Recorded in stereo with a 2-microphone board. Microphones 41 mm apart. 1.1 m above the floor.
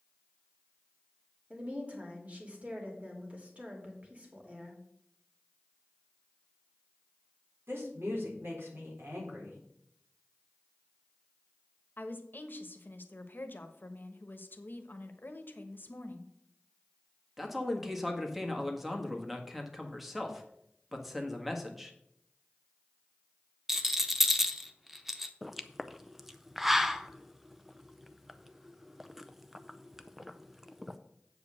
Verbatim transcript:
In the meantime, she stared at them with a stern but peaceful air. This music makes me angry. I was anxious to finish the repair job for a man who was to leave on an early train this morning. That's all in case Agrafena Alexandrovna can't come herself, but sends a message.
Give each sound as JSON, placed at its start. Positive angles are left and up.
{"t": 1.5, "sound": "a woman speaking", "side_deg": -35, "distance_m": 2.5}
{"t": 7.7, "sound": "a woman speaking", "side_deg": -80, "distance_m": 4.0}
{"t": 12.0, "sound": "a woman speaking", "side_deg": 55, "distance_m": 1.2}
{"t": 17.4, "sound": "a man speaking", "side_deg": -5, "distance_m": 1.6}
{"t": 23.7, "sound": "a rattle", "side_deg": -5, "distance_m": 0.7}
{"t": 25.4, "sound": "a pop", "side_deg": -5, "distance_m": 0.6}